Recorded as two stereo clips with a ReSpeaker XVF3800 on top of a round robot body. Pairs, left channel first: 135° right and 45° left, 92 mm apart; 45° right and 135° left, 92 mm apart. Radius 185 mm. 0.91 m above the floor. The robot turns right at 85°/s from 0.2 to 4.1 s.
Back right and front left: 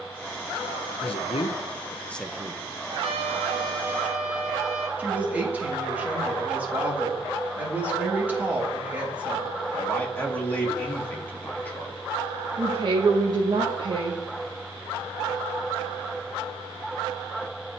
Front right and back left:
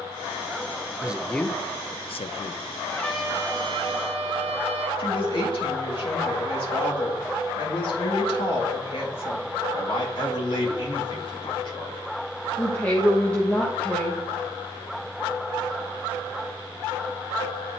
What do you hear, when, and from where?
1.0 s a man speaking: 150° right, 0.5 m; by 2.6 s 15° right, 0.5 m
2.9 s a trumpet: 25° left, 0.9 m; by 4.9 s 125° left, 0.9 m
5.0 s a woman speaking: 30° right, 2 m
9.7 s a man speaking: 65° right, 1.8 m
12.6 s a woman speaking: 30° left, 1.2 m